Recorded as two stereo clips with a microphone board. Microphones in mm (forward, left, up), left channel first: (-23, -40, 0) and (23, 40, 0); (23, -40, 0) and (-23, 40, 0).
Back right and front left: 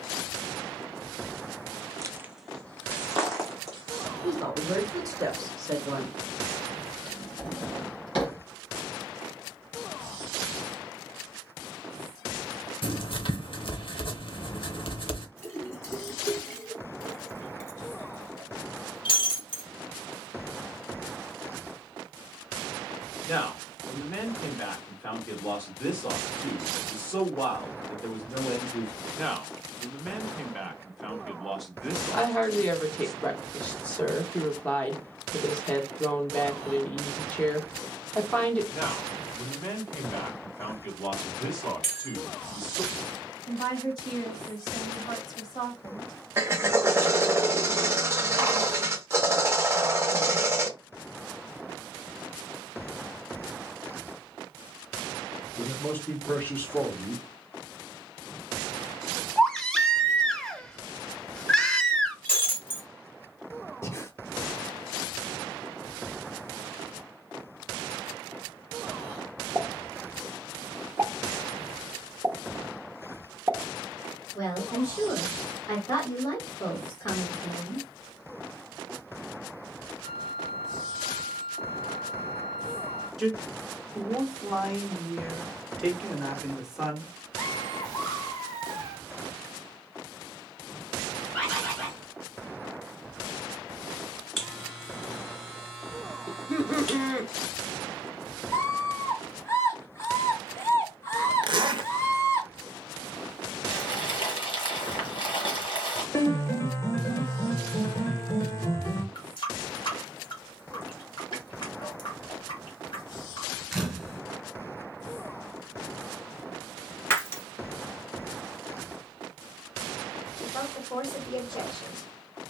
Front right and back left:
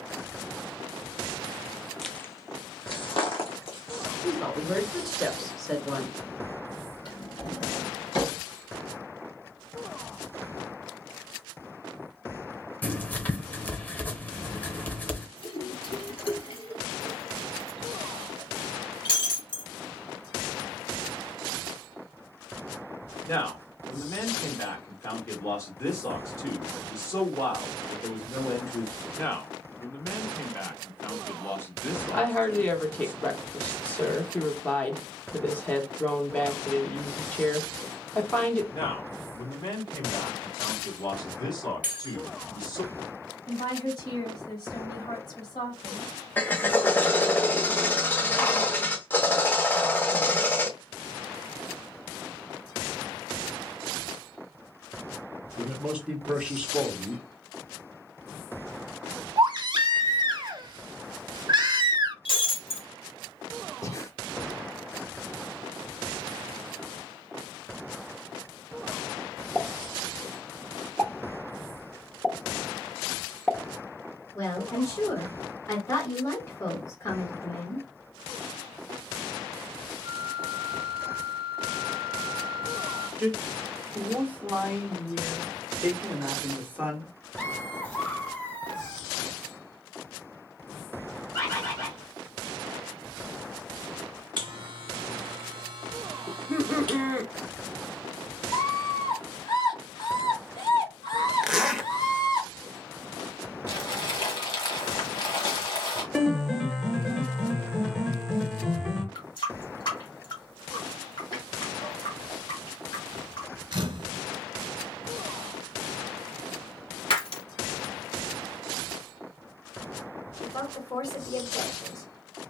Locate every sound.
2.0 s footsteps: 30° left, 0.6 m; by 4.1 s 70° right, 2.5 m
4.2 s a woman speaking: 35° left, 1.2 m
7.0 s a drawer: 90° right, 2.5 m
12.8 s writing: 135° right, 0.7 m
15.4 s a splash: 60° right, 1.3 m
19.1 s breaking glass: 95° right, 1.2 m
23.2 s a man speaking: 75° right, 1.4 m
29.1 s a man speaking: 35° right, 0.8 m
32.1 s a woman speaking: 85° right, 0.8 m
38.7 s a man speaking: 80° right, 2 m
41.8 s a bell: 150° left, 1.3 m
43.5 s a woman speaking: 85° right, 2.5 m
46.4 s a drill: 5° left, 0.6 m
55.6 s a man speaking: 170° right, 1.1 m
59.4 s a baby crying: 155° left, 0.6 m
62.2 s breaking glass: 55° right, 1.4 m
63.8 s breathing: 85° right, 0.6 m
69.5 s a pop: 15° left, 0.6 m
74.3 s a woman speaking: 95° right, 1.5 m
80.0 s a flute: 45° right, 1.5 m
83.2 s a man speaking: 140° left, 1.1 m
87.4 s laughter: 125° right, 1.3 m
91.3 s a bird: 60° right, 1.3 m
94.4 s a buzzer: 150° left, 0.8 m
96.3 s laughter: 120° left, 0.8 m
98.5 s a scream: 70° right, 0.9 m
101.4 s a zipper: 35° left, 0.5 m
103.7 s crumpling: 95° right, 1.5 m
106.1 s a piano: 155° right, 0.7 m
109.2 s a running tap: 90° right, 1.4 m
113.7 s a camera shutter: 145° left, 0.8 m
117.1 s breaking glass: 55° right, 1.0 m
120.4 s a woman speaking: 95° right, 2.5 m